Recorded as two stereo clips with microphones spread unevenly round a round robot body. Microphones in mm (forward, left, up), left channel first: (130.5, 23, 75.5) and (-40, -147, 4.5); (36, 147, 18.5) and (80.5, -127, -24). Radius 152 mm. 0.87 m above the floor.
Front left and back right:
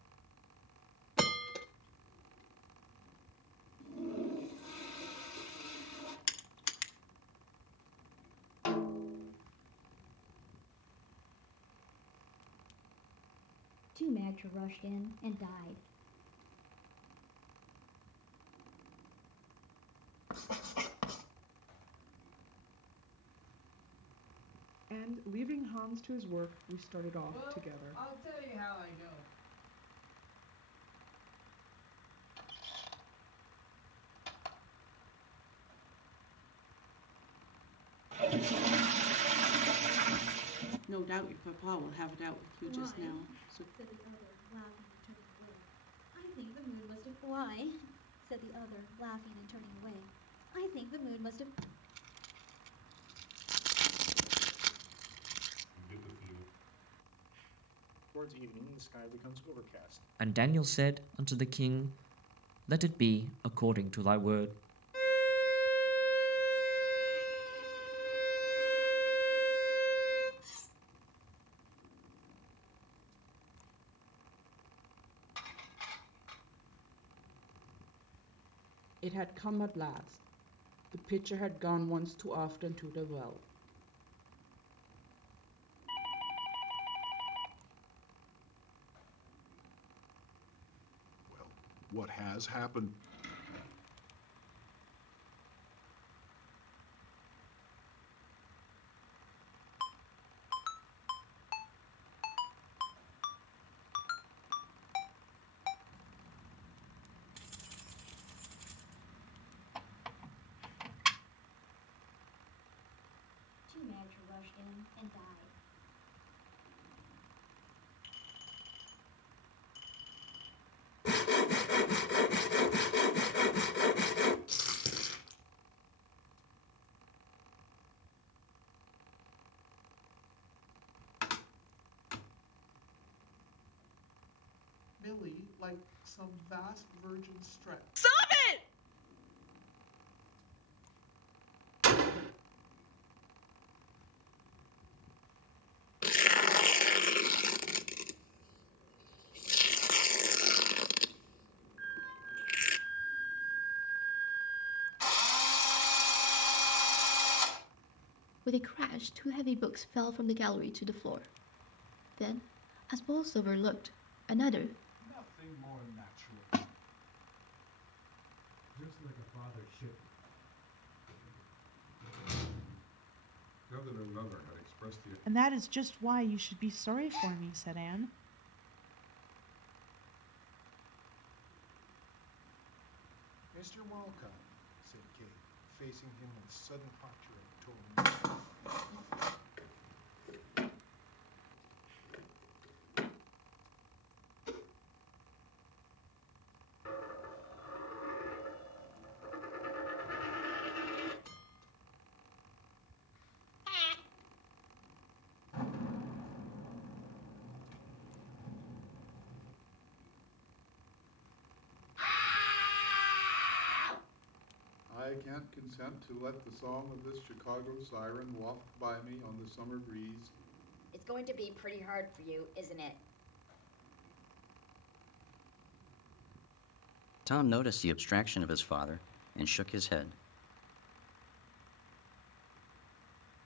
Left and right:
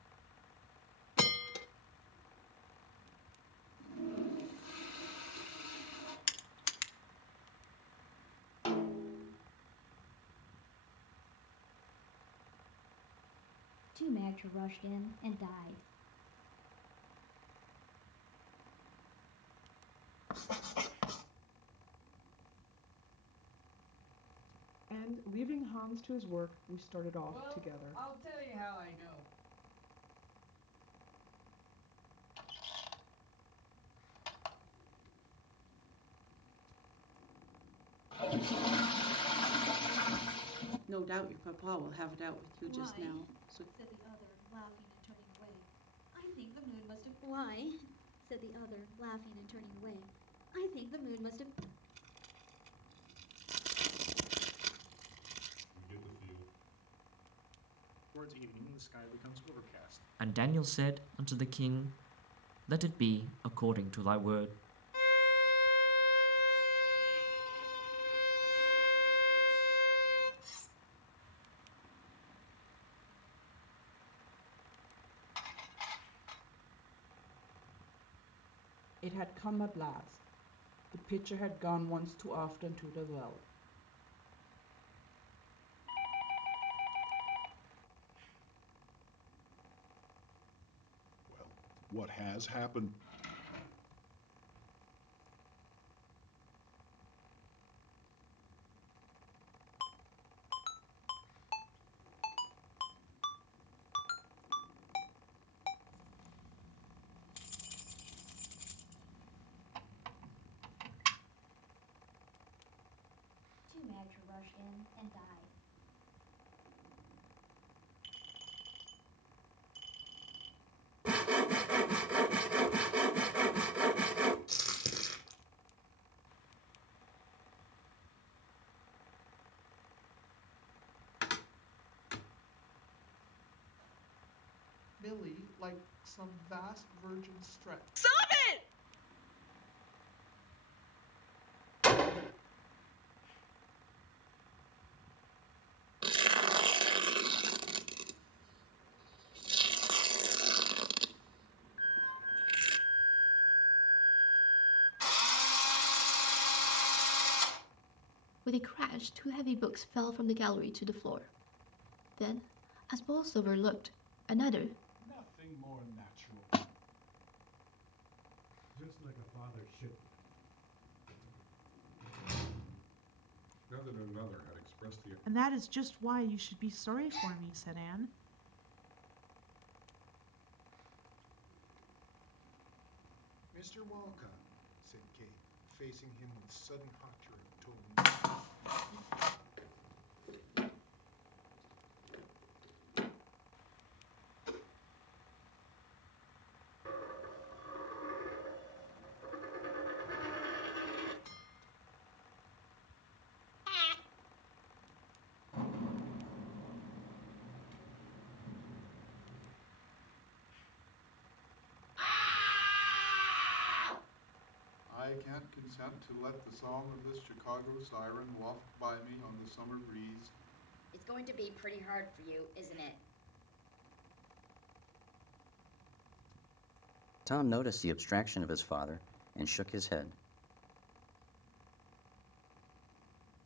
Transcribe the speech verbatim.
Two Magter rushed in and died. And leaving Hans to his work, we started off well, together. I'll tell you how I know. No doubt your papa will have it out with you just Why? now. So said the other, laughing and turning away. I think the moon must have... Why? Said the other, laughing and turning away. I think the moon must have... You get the feel. Towards evening, the sky becomes overcast. And Daniel said unto the king, Let it be according to thy word. It had come at last. The pitcher had gone once too often to the well. Well, what has happened? Two Magter rushed in and died. Millie, like some vast virgin strength. Stop it! With a crash, two heavy books fell from the gallery to the floor. Then, as Bolsover looked, another. Nothing more natural. Just like a father should. Now that another had expressed the... And that is just why you should be sorry for me, said Anne. Mister Walcott, said Kate, facing him with sudden hauteur and tone. I can't consent to let the song of this Chicago siren waft by me on the summer breeze. It's going to be pretty hard for you, isn't it? Tom noticed the abstraction of his father and shook his head.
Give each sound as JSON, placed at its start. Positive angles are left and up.
{"t": 1.2, "sound": "a bell", "azimuth_deg": 140, "distance_m": 1.1}
{"t": 3.8, "sound": "a toilet flushing", "azimuth_deg": 70, "distance_m": 2.5}
{"t": 6.3, "sound": "crushing", "azimuth_deg": 75, "distance_m": 1.3}
{"t": 8.7, "sound": "a snare drum", "azimuth_deg": 30, "distance_m": 4.0}
{"t": 13.9, "sound": "a woman speaking", "azimuth_deg": 115, "distance_m": 1.2}
{"t": 20.3, "sound": "writing", "azimuth_deg": 80, "distance_m": 2.0}
{"t": 24.9, "sound": "a woman speaking", "azimuth_deg": 175, "distance_m": 0.8}
{"t": 27.3, "sound": "a woman speaking", "azimuth_deg": 20, "distance_m": 8.0}
{"t": 32.4, "sound": "a squeak", "azimuth_deg": 105, "distance_m": 1.6}
{"t": 38.1, "sound": "a toilet flushing", "azimuth_deg": 175, "distance_m": 0.5}
{"t": 40.9, "sound": "a woman speaking", "azimuth_deg": -5, "distance_m": 2.0}
{"t": 42.6, "sound": "a woman speaking", "azimuth_deg": 110, "distance_m": 4.0}
{"t": 47.2, "sound": "a woman speaking", "azimuth_deg": 45, "distance_m": 2.0}
{"t": 51.6, "sound": "tape being pulled", "azimuth_deg": -150, "distance_m": 0.7}
{"t": 55.7, "sound": "a man speaking", "azimuth_deg": 40, "distance_m": 8.5}
{"t": 58.1, "sound": "a man speaking", "azimuth_deg": 70, "distance_m": 2.5}
{"t": 60.2, "sound": "a man speaking", "azimuth_deg": -110, "distance_m": 0.8}
{"t": 64.9, "sound": "a violin", "azimuth_deg": 110, "distance_m": 1.7}
{"t": 70.4, "sound": "cutlery clinking", "azimuth_deg": 70, "distance_m": 2.5}
{"t": 75.4, "sound": "dishes clattering", "azimuth_deg": 100, "distance_m": 1.6}
{"t": 79.0, "sound": "a woman speaking", "azimuth_deg": -170, "distance_m": 0.9}
{"t": 85.9, "sound": "a doorbell", "azimuth_deg": 80, "distance_m": 1.5}
{"t": 91.3, "sound": "a man speaking", "azimuth_deg": 30, "distance_m": 1.1}
{"t": 93.0, "sound": "a drawer", "azimuth_deg": 100, "distance_m": 4.0}
{"t": 99.8, "sound": "a ringtone", "azimuth_deg": 30, "distance_m": 0.6}
{"t": 105.9, "sound": "keys jangling", "azimuth_deg": 135, "distance_m": 1.4}
{"t": 109.8, "sound": "a squeak", "azimuth_deg": -50, "distance_m": 0.7}
{"t": 113.7, "sound": "a woman speaking", "azimuth_deg": 15, "distance_m": 8.0}
{"t": 118.0, "sound": "a clink", "azimuth_deg": 30, "distance_m": 7.0}
{"t": 121.0, "sound": "sawing", "azimuth_deg": -5, "distance_m": 1.3}
{"t": 124.5, "sound": "a crack", "azimuth_deg": 25, "distance_m": 7.5}
{"t": 131.2, "sound": "a cupboard door", "azimuth_deg": 50, "distance_m": 0.8}
{"t": 135.0, "sound": "a woman speaking", "azimuth_deg": 10, "distance_m": 4.0}
{"t": 138.0, "sound": "a shout", "azimuth_deg": 75, "distance_m": 0.5}
{"t": 141.8, "sound": "a gunshot", "azimuth_deg": 175, "distance_m": 0.6}
{"t": 146.0, "sound": "tearing paper", "azimuth_deg": -20, "distance_m": 0.8}
{"t": 151.8, "sound": "a flute", "azimuth_deg": 130, "distance_m": 1.4}
{"t": 155.0, "sound": "a drill", "azimuth_deg": 55, "distance_m": 5.0}
{"t": 158.5, "sound": "a woman speaking", "azimuth_deg": 90, "distance_m": 0.9}
{"t": 165.0, "sound": "a man speaking", "azimuth_deg": 35, "distance_m": 6.0}
{"t": 166.5, "sound": "a splash", "azimuth_deg": 50, "distance_m": 0.5}
{"t": 168.7, "sound": "a man speaking", "azimuth_deg": 25, "distance_m": 8.5}
{"t": 171.1, "sound": "a rattle", "azimuth_deg": 15, "distance_m": 8.0}
{"t": 173.7, "sound": "a man speaking", "azimuth_deg": 30, "distance_m": 8.0}
{"t": 175.3, "sound": "a woman speaking", "azimuth_deg": -100, "distance_m": 0.8}
{"t": 177.1, "sound": "a gasp", "azimuth_deg": 50, "distance_m": 5.5}
{"t": 183.5, "sound": "a man speaking", "azimuth_deg": 50, "distance_m": 2.5}
{"t": 188.0, "sound": "scissors", "azimuth_deg": 130, "distance_m": 0.8}
{"t": 189.6, "sound": "a drawer", "azimuth_deg": 30, "distance_m": 3.0}
{"t": 194.5, "sound": "a whoosh", "azimuth_deg": 75, "distance_m": 2.5}
{"t": 196.8, "sound": "a dropped coin", "azimuth_deg": 25, "distance_m": 4.5}
{"t": 201.2, "sound": "a bell", "azimuth_deg": 90, "distance_m": 5.0}
{"t": 203.7, "sound": "breathing", "azimuth_deg": 75, "distance_m": 1.6}
{"t": 205.5, "sound": "a door slam", "azimuth_deg": 25, "distance_m": 5.5}
{"t": 212.0, "sound": "a scream", "azimuth_deg": 5, "distance_m": 9.5}
{"t": 214.9, "sound": "a man speaking", "azimuth_deg": 105, "distance_m": 3.0}
{"t": 220.9, "sound": "a woman speaking", "azimuth_deg": 45, "distance_m": 2.5}
{"t": 227.3, "sound": "a man speaking", "azimuth_deg": 15, "distance_m": 0.6}